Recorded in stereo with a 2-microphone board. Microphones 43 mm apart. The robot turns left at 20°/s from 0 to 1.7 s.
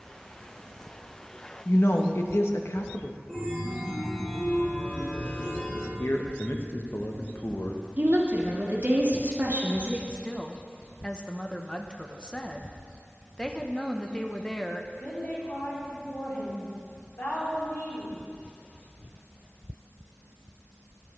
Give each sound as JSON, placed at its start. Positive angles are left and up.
{"t": 1.6, "sound": "a woman speaking", "side_deg": 70, "distance_m": 0.9}
{"t": 3.3, "sound": "a chime", "side_deg": 10, "distance_m": 3.5}
{"t": 6.0, "sound": "a man speaking", "side_deg": 60, "distance_m": 1.0}
{"t": 8.0, "sound": "a woman speaking", "side_deg": -45, "distance_m": 1.6}
{"t": 10.1, "sound": "a woman speaking", "side_deg": 20, "distance_m": 0.8}
{"t": 15.0, "sound": "a woman speaking", "side_deg": 80, "distance_m": 3.5}